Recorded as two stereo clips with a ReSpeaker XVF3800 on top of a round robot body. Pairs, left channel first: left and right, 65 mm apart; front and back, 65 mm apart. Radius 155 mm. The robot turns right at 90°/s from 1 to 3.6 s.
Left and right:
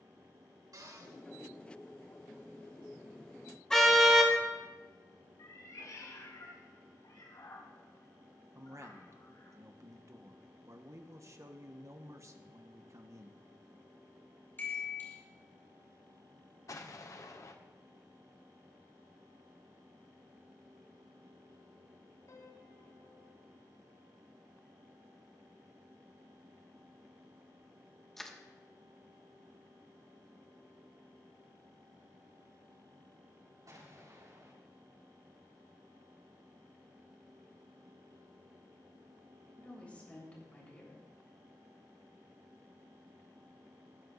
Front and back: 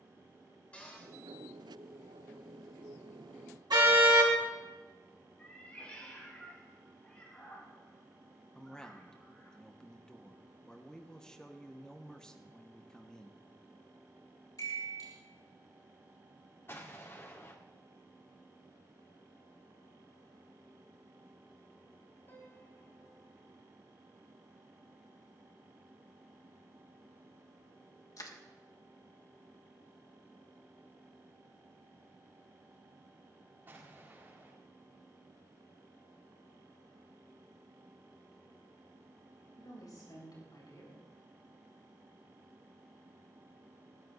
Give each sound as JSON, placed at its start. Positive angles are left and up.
{"t": 0.7, "sound": "a cupboard door", "azimuth_deg": -70, "distance_m": 5.5}
{"t": 3.7, "sound": "a car horn", "azimuth_deg": 170, "distance_m": 3.0}
{"t": 5.4, "sound": "a cat meowing", "azimuth_deg": 70, "distance_m": 4.5}
{"t": 8.6, "sound": "a man speaking", "azimuth_deg": -75, "distance_m": 1.4}
{"t": 14.6, "sound": "a chime", "azimuth_deg": 30, "distance_m": 5.5}
{"t": 16.7, "sound": "an explosion", "azimuth_deg": 55, "distance_m": 1.5}
{"t": 22.3, "sound": "a piano", "azimuth_deg": 55, "distance_m": 3.5}
{"t": 28.2, "sound": "crushing", "azimuth_deg": 5, "distance_m": 1.9}
{"t": 33.7, "sound": "an explosion", "azimuth_deg": -120, "distance_m": 4.5}
{"t": 39.6, "sound": "a woman speaking", "azimuth_deg": 20, "distance_m": 8.0}